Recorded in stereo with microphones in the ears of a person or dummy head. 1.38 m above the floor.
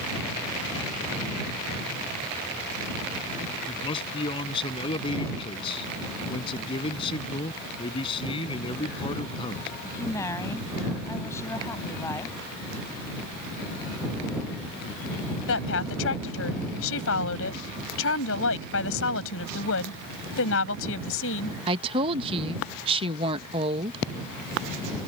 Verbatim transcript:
It must be on some elevated place, whence a given signal may be seen in every part of town. Mary, I wish you a happy life. That path attracted her. She followed it, charmed alike by the solitude of the wood, the novelty of the scene. I told you she weren't old.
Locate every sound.
3.7 s a man speaking: 30° left (ahead or behind)
9.8 s a woman speaking: 15° left (ahead or behind)
15.5 s a woman speaking: 80° left
21.7 s a woman speaking: 35° right (ahead or behind)